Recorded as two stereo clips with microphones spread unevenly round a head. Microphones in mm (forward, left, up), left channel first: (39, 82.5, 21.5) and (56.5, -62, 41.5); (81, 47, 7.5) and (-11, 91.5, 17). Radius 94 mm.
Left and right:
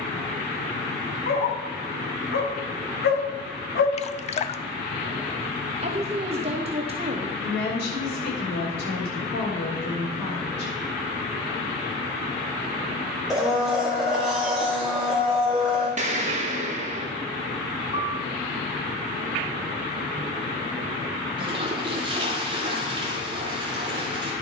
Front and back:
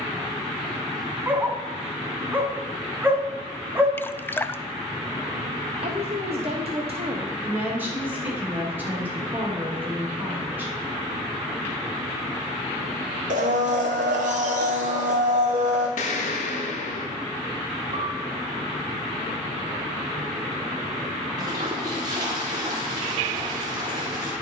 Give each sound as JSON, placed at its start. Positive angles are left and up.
{"t": 1.3, "sound": "a dog barking", "azimuth_deg": 90, "distance_m": 1.5}
{"t": 4.0, "sound": "dripping", "azimuth_deg": 45, "distance_m": 0.5}
{"t": 5.8, "sound": "a woman speaking", "azimuth_deg": -145, "distance_m": 0.8}
{"t": 7.4, "sound": "a woman speaking", "azimuth_deg": 85, "distance_m": 4.5}
{"t": 13.3, "sound": "a blender", "azimuth_deg": -170, "distance_m": 1.1}
{"t": 16.0, "sound": "an explosion", "azimuth_deg": -50, "distance_m": 1.3}
{"t": 17.9, "sound": "a piano", "azimuth_deg": 125, "distance_m": 3.0}
{"t": 21.4, "sound": "a toilet flushing", "azimuth_deg": -145, "distance_m": 1.1}